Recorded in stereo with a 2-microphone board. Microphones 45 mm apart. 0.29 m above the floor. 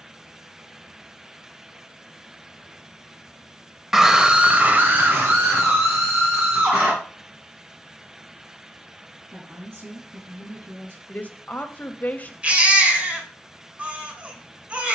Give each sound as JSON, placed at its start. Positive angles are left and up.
{"t": 3.9, "sound": "a scream", "side_deg": -10, "distance_m": 0.9}
{"t": 9.3, "sound": "a woman speaking", "side_deg": -55, "distance_m": 5.5}
{"t": 11.1, "sound": "a woman speaking", "side_deg": 35, "distance_m": 1.0}
{"t": 12.4, "sound": "a baby crying", "side_deg": -30, "distance_m": 2.5}